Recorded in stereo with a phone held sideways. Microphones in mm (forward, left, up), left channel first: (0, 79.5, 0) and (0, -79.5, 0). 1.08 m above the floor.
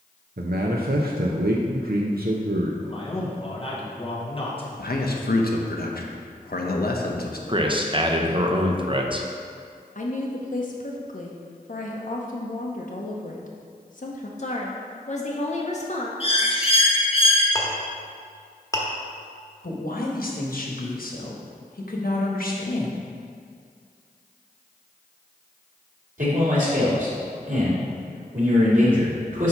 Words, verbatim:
The manifest and latent dreams of birds. My own part I can wrong not. The highest fruits of production are the lessons of Chris added her own threats. I knew the place perfectly, for I have often wandered all over it. Somehow. Sorry, was the only response. But why these things should be so, he could not understand. Take one of my scales, and when you are in danger,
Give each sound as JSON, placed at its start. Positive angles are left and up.
{"t": 0.4, "sound": "a man speaking", "side_deg": -75, "distance_m": 0.5}
{"t": 2.8, "sound": "a man speaking", "side_deg": 35, "distance_m": 1.2}
{"t": 4.8, "sound": "a man speaking", "side_deg": 75, "distance_m": 0.8}
{"t": 7.5, "sound": "a man speaking", "side_deg": -30, "distance_m": 0.7}
{"t": 9.9, "sound": "a woman speaking", "side_deg": 60, "distance_m": 0.7}
{"t": 14.4, "sound": "a woman speaking", "side_deg": 50, "distance_m": 0.6}
{"t": 16.2, "sound": "a bird", "side_deg": 40, "distance_m": 0.8}
{"t": 17.6, "sound": "a clink", "side_deg": 20, "distance_m": 0.9}
{"t": 19.6, "sound": "a man speaking", "side_deg": 65, "distance_m": 1.1}
{"t": 26.2, "sound": "a man speaking", "side_deg": -60, "distance_m": 2.5}